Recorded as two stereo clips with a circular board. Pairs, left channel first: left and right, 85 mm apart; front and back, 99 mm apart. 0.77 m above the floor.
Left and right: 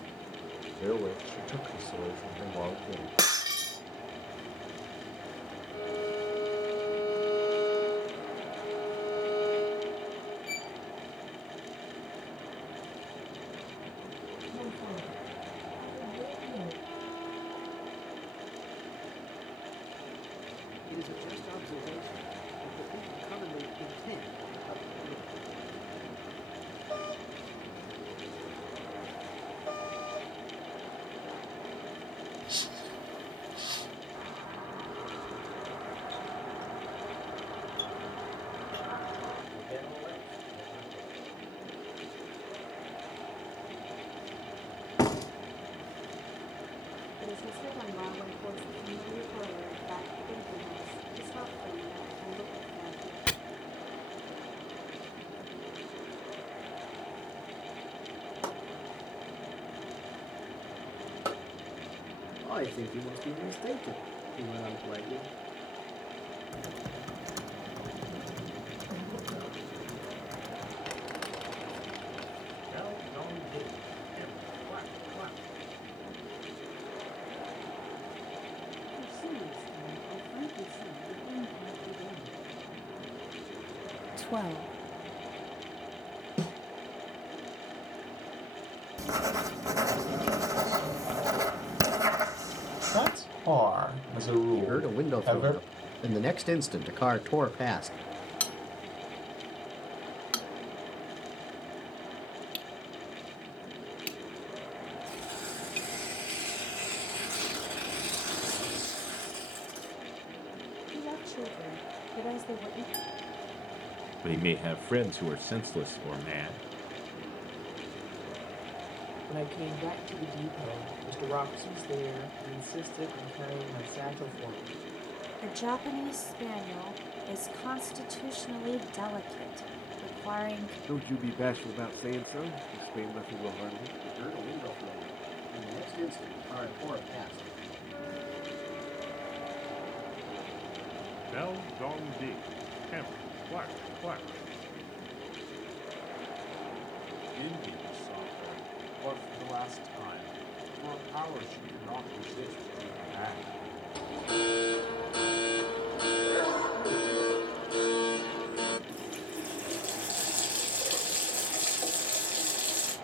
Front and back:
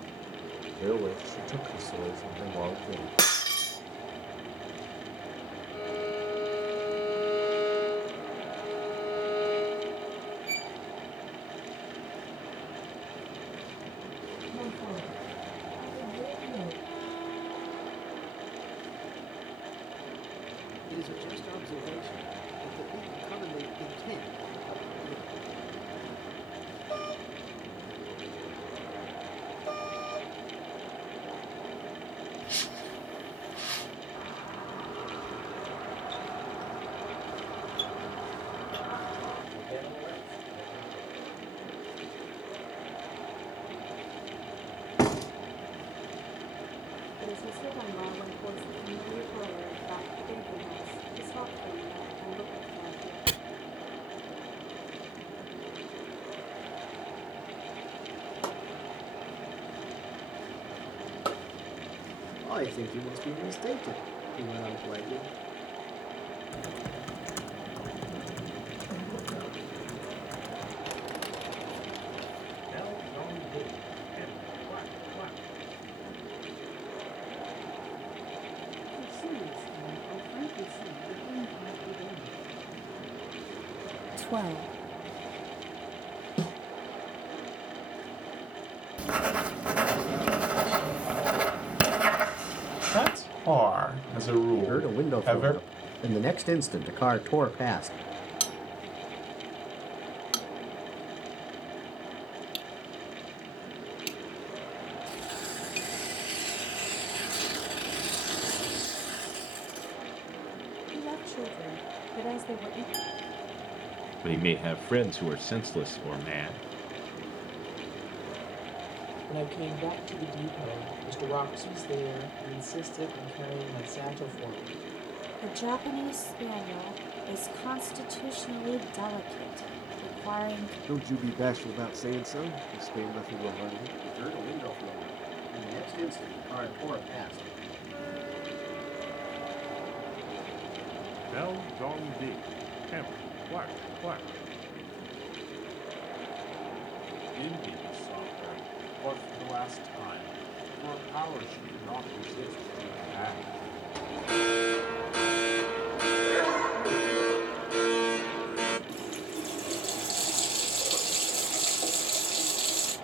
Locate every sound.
0.8 s a man speaking: 160° left, 1.0 m
3.2 s breaking glass: 45° right, 1.6 m
5.7 s a violin: 55° left, 1.4 m
10.5 s a violin: straight ahead, 5.5 m
14.5 s a woman speaking: 70° right, 4.5 m
16.8 s a violin: 35° left, 2 m
20.9 s a man speaking: 40° left, 1.1 m
26.9 s a doorbell: 30° right, 4.5 m
32.4 s a whoosh: 75° right, 2 m
34.1 s a doorbell: 35° right, 3 m
39.5 s a man speaking: 15° left, 4.5 m
45.0 s a door slam: 50° left, 0.9 m
47.2 s a woman speaking: 5° right, 7 m
53.3 s chopping: 170° left, 1.2 m
58.4 s chopping: 30° right, 3.5 m
62.4 s a man speaking: 25° left, 1.6 m
66.5 s typing on a keyboard: 55° right, 0.8 m
70.8 s crumpling: 10° left, 1.5 m
72.7 s a man speaking: 15° right, 7 m
78.9 s a woman speaking: 55° left, 2.0 m
84.2 s a woman speaking: 160° left, 0.7 m
86.4 s a snare drum: 30° right, 3.5 m
89.0 s writing: 110° right, 0.7 m
92.9 s a man speaking: 70° right, 2.5 m
94.5 s a man speaking: 5° left, 0.8 m
98.4 s a bell: 15° left, 1.0 m
105.1 s tearing paper: 25° right, 5 m
110.9 s a woman speaking: 60° left, 1.4 m
112.9 s a clink: 15° left, 1.2 m
114.2 s a man speaking: 60° right, 0.6 m
119.3 s a woman speaking: 20° right, 2.5 m
125.4 s a woman speaking: 5° left, 1.6 m
130.9 s a man speaking: 150° left, 0.6 m
134.0 s a man speaking: 20° right, 5.5 m
137.8 s a flute: 50° left, 1.8 m
141.3 s a man speaking: 165° left, 0.7 m
147.4 s a man speaking: 45° right, 2.0 m
153.9 s an alarm: 75° left, 0.8 m
158.9 s a running tap: 20° right, 3 m